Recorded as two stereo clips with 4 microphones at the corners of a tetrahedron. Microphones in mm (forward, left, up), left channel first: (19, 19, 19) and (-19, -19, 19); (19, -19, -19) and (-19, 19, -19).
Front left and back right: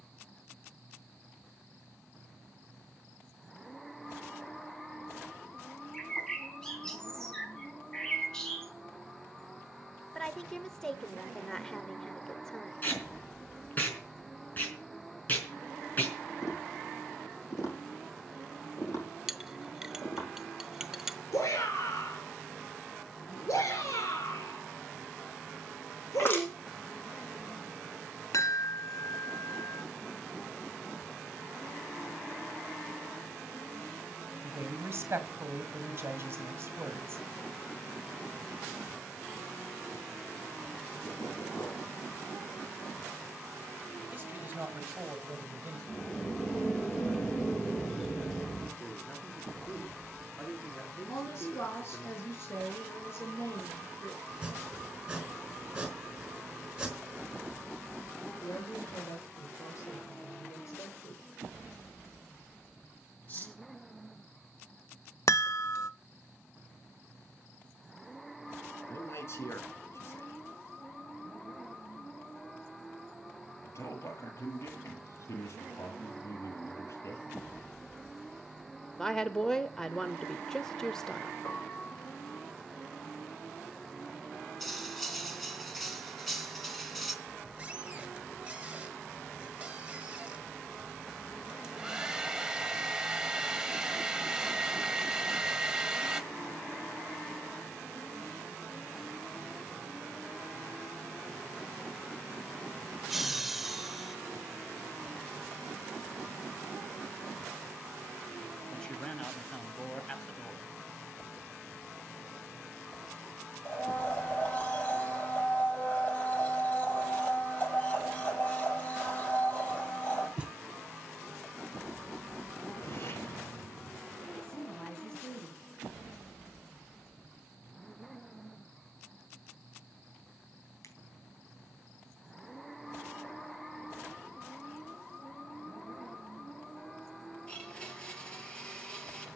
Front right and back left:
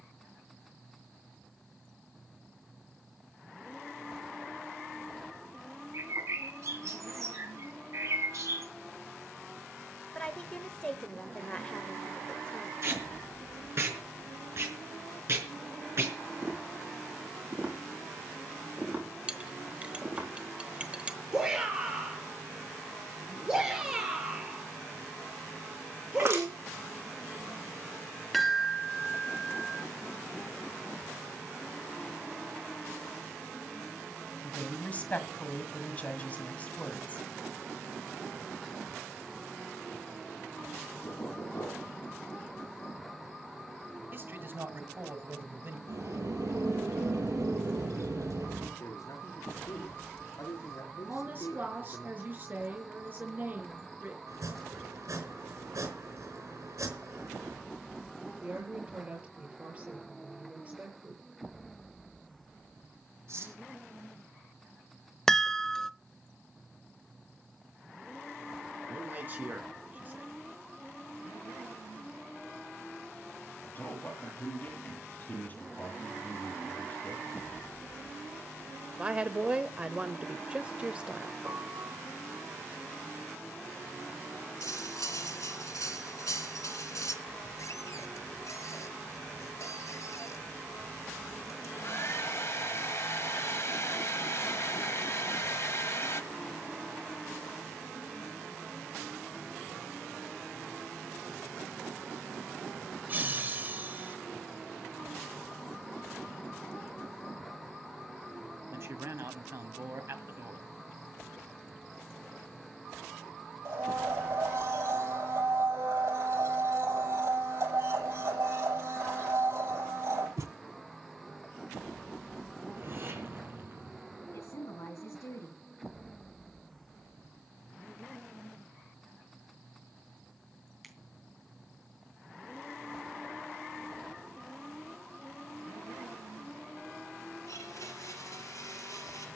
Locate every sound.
5.9 s a bird: 120° left, 3 m
10.2 s a woman speaking: 10° right, 1.1 m
12.8 s tape being pulled: 100° left, 4.5 m
16.4 s tapping: 75° left, 6 m
19.3 s a clink: 155° left, 0.8 m
21.3 s a shout: 60° left, 6 m
26.2 s crushing: 95° left, 7.5 m
28.3 s a chime: 45° left, 2.5 m
34.4 s a woman speaking: 105° right, 1.7 m
41.0 s knocking: 10° right, 4 m
44.1 s a man speaking: 175° left, 2.5 m
45.9 s a sliding door: 125° left, 5.5 m
48.8 s a man speaking: 40° right, 4.5 m
51.1 s a woman speaking: 85° left, 4.5 m
54.3 s chopping: 150° left, 5 m
58.4 s a woman speaking: 70° left, 6 m
63.3 s cutlery clinking: 100° left, 8.5 m
65.3 s a chime: 35° left, 0.5 m
68.9 s a man speaking: 80° left, 3.5 m
73.6 s a man speaking: 15° left, 7 m
79.0 s a woman speaking: 110° left, 0.9 m
81.4 s a piano: 80° left, 1.8 m
84.6 s cutlery clinking: 45° right, 2.5 m
87.2 s a squeak: 65° right, 2.5 m
91.6 s a hair dryer: 60° right, 1.1 m
103.1 s laughter: 140° left, 1.2 m
108.7 s a man speaking: 115° left, 1.9 m
113.7 s a blender: 105° left, 9.5 m
120.4 s a thud: 155° left, 0.9 m
122.6 s a whoosh: 90° left, 2.5 m
124.3 s a woman speaking: 30° right, 2.5 m
130.8 s a finger snap: 45° left, 3 m
137.5 s a blender: 25° right, 4 m